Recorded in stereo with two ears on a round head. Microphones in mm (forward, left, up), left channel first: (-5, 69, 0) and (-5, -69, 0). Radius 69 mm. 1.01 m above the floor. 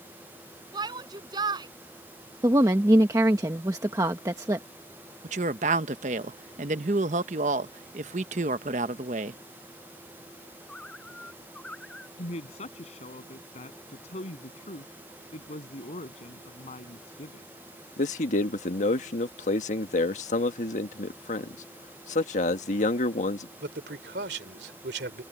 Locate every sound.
0.7 s a shout: 30° right (ahead or behind)
2.4 s a woman speaking: 20° right (ahead or behind)
5.2 s a woman speaking: 50° right (ahead or behind)
10.7 s a bird: 5° left (ahead or behind)
12.2 s a woman speaking: 45° left (ahead or behind)
18.0 s a man speaking: 55° left (ahead or behind)
23.6 s a man speaking: 80° right